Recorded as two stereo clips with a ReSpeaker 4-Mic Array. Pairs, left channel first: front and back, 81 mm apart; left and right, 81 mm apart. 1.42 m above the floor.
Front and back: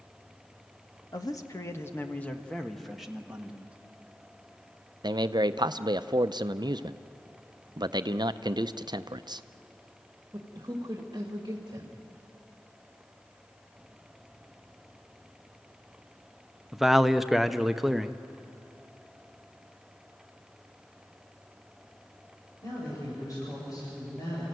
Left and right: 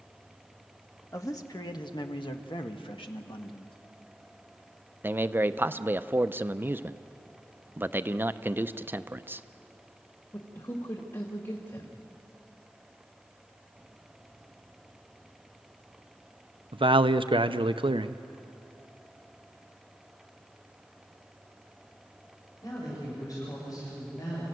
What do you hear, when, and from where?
1.1 s a man speaking: 40° left, 1.4 m; by 3.8 s 105° left, 1.8 m
5.0 s a man speaking: 155° right, 0.6 m
10.3 s a man speaking: 135° left, 2 m
16.7 s a man speaking: 95° right, 0.7 m
22.6 s a woman speaking: 45° left, 8.5 m